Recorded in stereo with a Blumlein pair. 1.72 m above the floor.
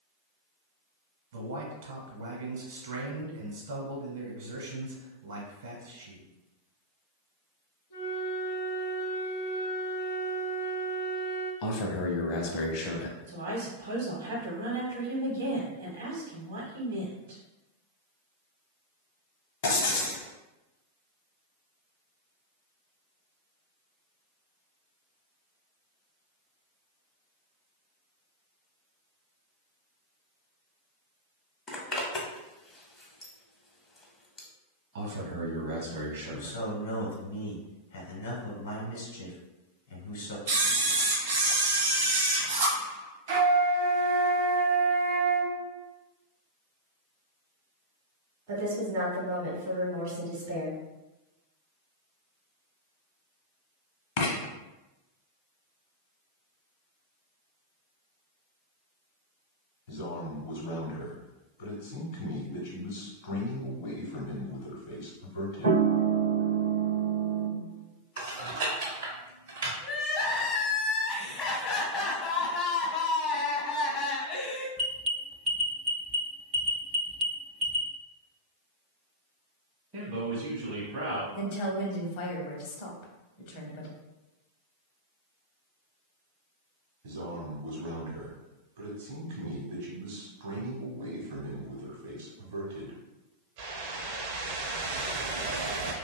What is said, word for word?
The white-topped wagons strained and stumbled in their exertions like fat sheep. Offer her your raspberry sherbet. So I suppose I'll have to run after him again and ask him what he meant. Offer her your raspberry sherbet. Whoso knoweth me hath enough of my mischief, and whoso... But this was not the moment for remorse and despair. His arm was round her, but it seemed to me that she was straining away from him with her face averted. Himbo was usually proud. Until wind and fire were to stop, returned Little. His arm was round her, but it seemed to me that she was straining away from him with her face averted.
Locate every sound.
1.3 s a man speaking: 60° right, 1.0 m
7.9 s a flute: 55° left, 0.7 m
11.6 s a man speaking: 40° left, 0.6 m
13.3 s a woman speaking: 65° right, 0.9 m
19.6 s writing: 55° left, 0.8 m
31.7 s a zipper: 20° left, 0.5 m
35.0 s a man speaking: 65° right, 0.9 m
36.3 s a man speaking: 60° left, 1.0 m
40.5 s a camera shutter: 60° right, 0.9 m
43.3 s a flute: 55° right, 0.7 m
48.5 s a woman speaking: 60° right, 1.0 m
54.2 s writing: 50° left, 0.7 m
59.9 s a man speaking: 60° left, 0.8 m
65.6 s a piano: 70° right, 0.7 m
68.2 s typing on a keyboard: 60° right, 0.7 m
69.8 s crying: 30° left, 0.6 m
74.8 s an alarm: 15° right, 0.5 m
79.9 s a man speaking: 40° right, 0.6 m
81.3 s a woman speaking: 50° left, 0.7 m
87.0 s a man speaking: 55° right, 0.8 m
93.6 s a whoosh: 50° right, 0.5 m